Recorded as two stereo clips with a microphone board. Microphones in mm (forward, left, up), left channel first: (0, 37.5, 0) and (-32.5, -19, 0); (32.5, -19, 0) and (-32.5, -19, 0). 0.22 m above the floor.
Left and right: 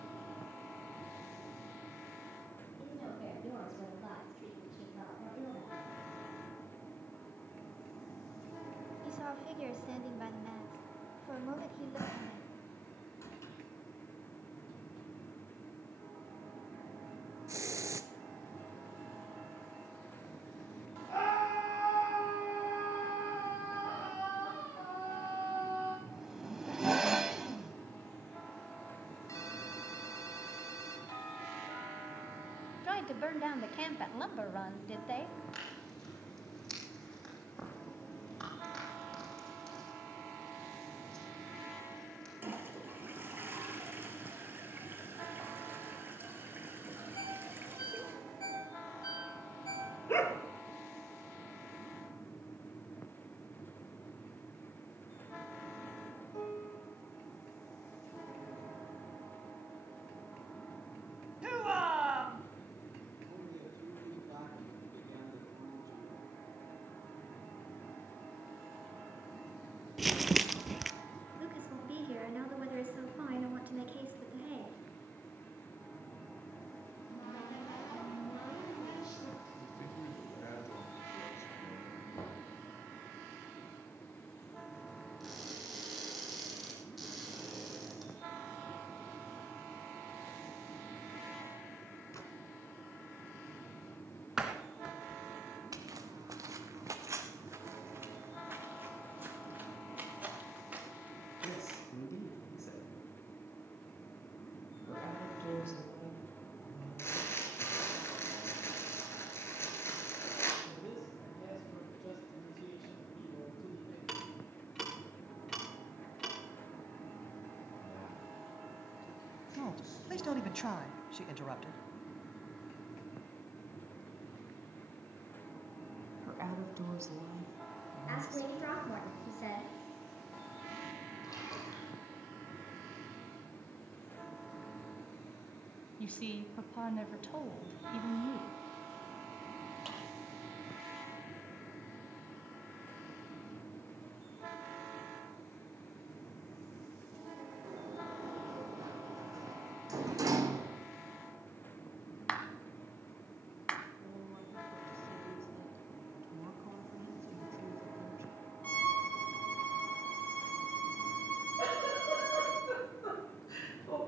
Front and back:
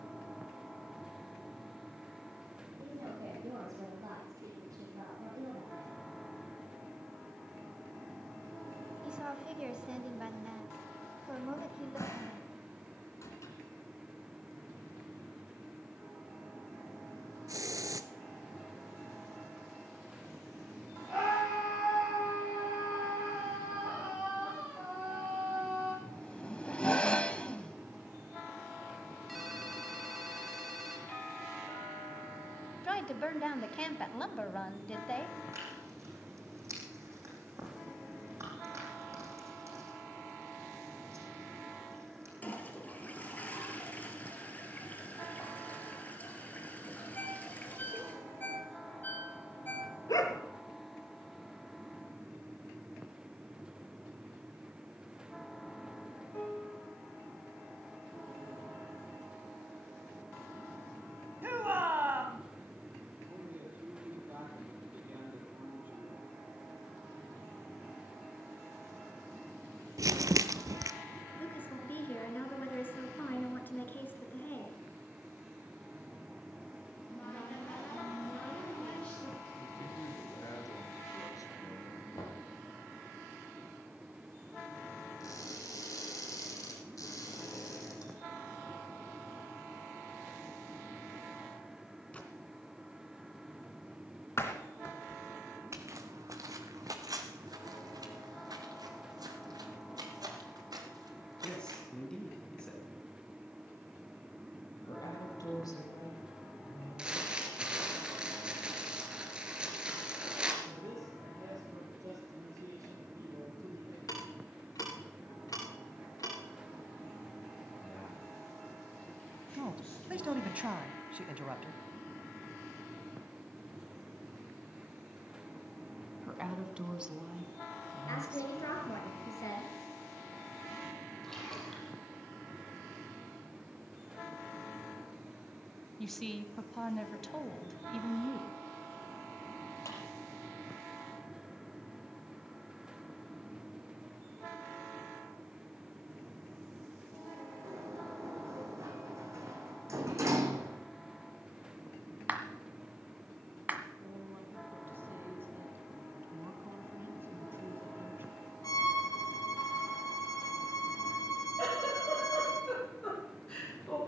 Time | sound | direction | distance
2.8 | a woman speaking | 145° left | 6.5 m
9.0 | a woman speaking | 150° right | 1.1 m
11.6 | a cupboard door | 30° left | 2.5 m
17.5 | a hiss | 155° right | 0.7 m
21.1 | a scream | 100° left | 7 m
26.0 | a zipper | 50° right | 0.9 m
29.3 | a ringtone | 85° left | 3 m
31.1 | a doorbell | 65° left | 7.5 m
32.8 | a woman speaking | 45° left | 1.0 m
35.5 | tearing paper | 135° left | 7.5 m
42.4 | a toilet flushing | 65° right | 2.5 m
47.1 | a ringtone | 60° left | 2.5 m
50.1 | a dog barking | 15° left | 1.4 m
56.3 | a piano | 55° left | 3.5 m
61.4 | a shout | 175° left | 1.3 m
63.3 | a man speaking | 120° right | 6 m
70.0 | crumpling | 150° left | 0.8 m
71.4 | a woman speaking | 60° right | 2.5 m
76.9 | a cupboard door | 70° left | 9.5 m
79.6 | a man speaking | 20° left | 3.5 m
82.2 | knocking | 25° left | 4 m
85.2 | crushing | 30° right | 4.5 m
92.1 | a gunshot | 65° left | 3 m
94.4 | a door slam | 40° right | 2.5 m
95.7 | footsteps | 140° right | 2.5 m
101.4 | a man speaking | 75° left | 2 m
104.8 | a woman speaking | 10° left | 6 m
107.0 | crumpling | 105° left | 3 m
110.6 | a man speaking | 135° left | 6.5 m
114.1 | ticking | 25° right | 6.5 m
117.8 | a man speaking | 75° left | 7.5 m
119.5 | a man speaking | 130° left | 1.1 m
126.2 | a woman speaking | 115° right | 1.7 m
128.1 | a woman speaking | 25° left | 4 m
131.2 | a splash | 80° left | 5.5 m
136.0 | a woman speaking | 80° left | 1.1 m
139.8 | a clap | 35° right | 6 m
147.6 | a sliding door | 140° right | 2 m
152.3 | a clap | 125° left | 1.7 m
154.0 | a woman speaking | 140° right | 2 m
158.6 | a violin | 5° right | 3.5 m
161.6 | a giggle | 75° left | 7.5 m